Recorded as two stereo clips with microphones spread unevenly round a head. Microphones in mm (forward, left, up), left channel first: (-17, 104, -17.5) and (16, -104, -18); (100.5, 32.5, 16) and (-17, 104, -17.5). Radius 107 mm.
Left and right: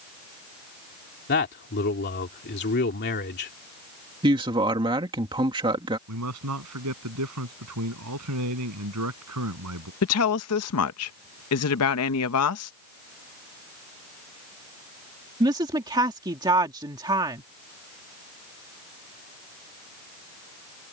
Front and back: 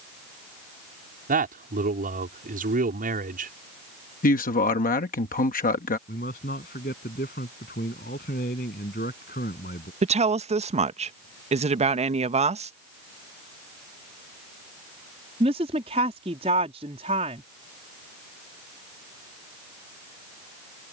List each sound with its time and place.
1.3 s a man speaking: 140° left
4.2 s a man speaking: 15° right
6.1 s a man speaking: 75° right
10.0 s a woman speaking: 115° left
15.4 s a woman speaking: 155° right